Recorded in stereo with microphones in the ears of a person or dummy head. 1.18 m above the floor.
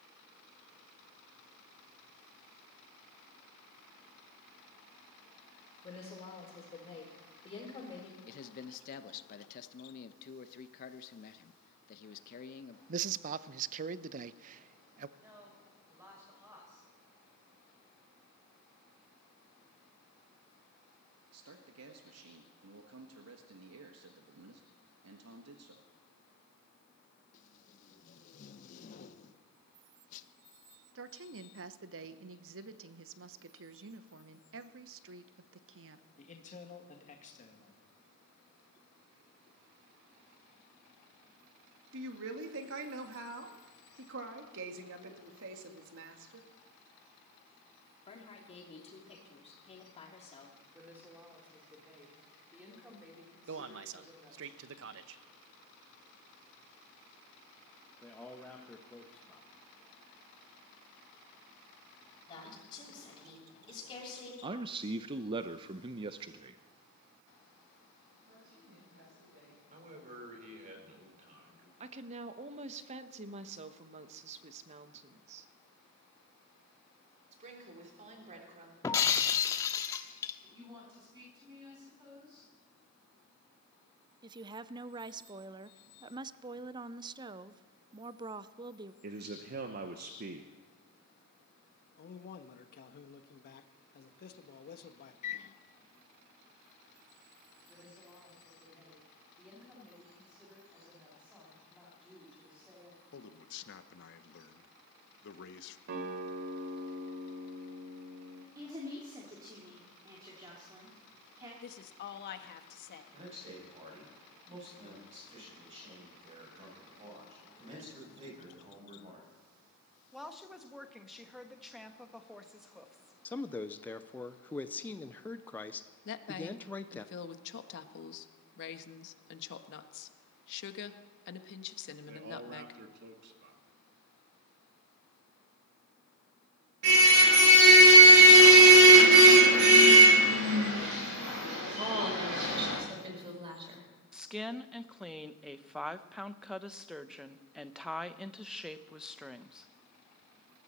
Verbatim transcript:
When this allowance has been made, the income may be... It has been established by the testimony of two or three carters who met him that he was carrying a... Missus Boffin has carried the day. No, lost a loss. Start the gas machine and we'll come to rest in the air, said the balloonist, and Tom did so. D'Artagnan passed the day in exhibiting his musketeer's uniform in every street of the camp. The internal and external. Do you really think I know how? He cried, gazing up into the face of his master. Bernhardt gave me two pictures, painted by herself. When this allowance has been made, the income may be... Go on, my son. Straight to the cottage. They all wrap their cloaks about. That, too, said he, is scarcely... I received a letter from him yesterday. However, he had no time. I can now almost fancy myself amongst the Swiss mountains. Sprinkle with fine breadcrumb. You want to speak to me, I suppose? If you have no rice boiler, but must boil it on the stove, more broth will be... It is of him I would speak. Only one, muttered Calhoun, looking back, as a pistol ball whistled by... There is allowance for the day. The income may be considered as a sum not due to the sale. Hold what Snap and I had learned. The race... It's a niece sent it to me, answered Jocelyn. Heck, this is all I have to say. Next day party, most of them sufficiently ashamed of their drunken debauch, commenced her favorite homeward march. While she was working, she heard the tramp of a horse's hoofs. Some of those, therefore, who had seen and heard Christ, Net began to write down. Filled with chopped apples, raisins, and chopped nuts, sugar, and a pinch of cinnamon and nutmeg. Skin and clean a five-pound cut of sturgeon and tie into shape with strings.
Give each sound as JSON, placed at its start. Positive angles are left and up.
{"t": 5.8, "sound": "a woman speaking", "side_deg": 35, "distance_m": 4.0}
{"t": 8.3, "sound": "a man speaking", "side_deg": 45, "distance_m": 0.8}
{"t": 12.9, "sound": "a man speaking", "side_deg": -50, "distance_m": 0.6}
{"t": 15.2, "sound": "a man speaking", "side_deg": -10, "distance_m": 6.0}
{"t": 21.3, "sound": "a man speaking", "side_deg": -80, "distance_m": 1.3}
{"t": 27.3, "sound": "tape being pulled", "side_deg": 40, "distance_m": 1.0}
{"t": 30.9, "sound": "a woman speaking", "side_deg": -60, "distance_m": 0.9}
{"t": 36.2, "sound": "a man speaking", "side_deg": 45, "distance_m": 2.0}
{"t": 41.9, "sound": "a woman speaking", "side_deg": -70, "distance_m": 2.0}
{"t": 48.1, "sound": "a woman speaking", "side_deg": 40, "distance_m": 3.0}
{"t": 50.7, "sound": "a woman speaking", "side_deg": -5, "distance_m": 3.5}
{"t": 53.5, "sound": "a man speaking", "side_deg": -65, "distance_m": 0.9}
{"t": 58.0, "sound": "a man speaking", "side_deg": 15, "distance_m": 1.2}
{"t": 62.3, "sound": "a woman speaking", "side_deg": 25, "distance_m": 6.5}
{"t": 64.4, "sound": "a man speaking", "side_deg": -35, "distance_m": 0.5}
{"t": 68.2, "sound": "a woman speaking", "side_deg": -80, "distance_m": 8.0}
{"t": 69.7, "sound": "a man speaking", "side_deg": -50, "distance_m": 4.0}
{"t": 71.8, "sound": "a woman speaking", "side_deg": -40, "distance_m": 1.0}
{"t": 77.3, "sound": "a woman speaking", "side_deg": -40, "distance_m": 3.5}
{"t": 78.8, "sound": "breaking glass", "side_deg": 15, "distance_m": 1.1}
{"t": 80.4, "sound": "a woman speaking", "side_deg": -20, "distance_m": 8.0}
{"t": 84.2, "sound": "a woman speaking", "side_deg": -20, "distance_m": 0.5}
{"t": 89.0, "sound": "a man speaking", "side_deg": -40, "distance_m": 0.9}
{"t": 92.0, "sound": "a man speaking", "side_deg": 60, "distance_m": 1.0}
{"t": 95.2, "sound": "a microwave", "side_deg": 40, "distance_m": 0.7}
{"t": 97.7, "sound": "a woman speaking", "side_deg": 0, "distance_m": 7.0}
{"t": 103.1, "sound": "a man speaking", "side_deg": 60, "distance_m": 1.2}
{"t": 105.9, "sound": "a guitar", "side_deg": -55, "distance_m": 1.8}
{"t": 108.5, "sound": "a woman speaking", "side_deg": -25, "distance_m": 2.5}
{"t": 111.6, "sound": "a woman speaking", "side_deg": 60, "distance_m": 1.2}
{"t": 113.1, "sound": "a man speaking", "side_deg": -30, "distance_m": 7.0}
{"t": 120.1, "sound": "a woman speaking", "side_deg": 5, "distance_m": 1.3}
{"t": 123.2, "sound": "a man speaking", "side_deg": 15, "distance_m": 0.6}
{"t": 126.0, "sound": "a woman speaking", "side_deg": 60, "distance_m": 1.2}
{"t": 132.1, "sound": "a man speaking", "side_deg": -65, "distance_m": 1.8}
{"t": 136.8, "sound": "a car horn", "side_deg": -75, "distance_m": 9.5}
{"t": 141.8, "sound": "a woman speaking", "side_deg": -35, "distance_m": 4.5}
{"t": 144.1, "sound": "a woman speaking", "side_deg": 0, "distance_m": 0.7}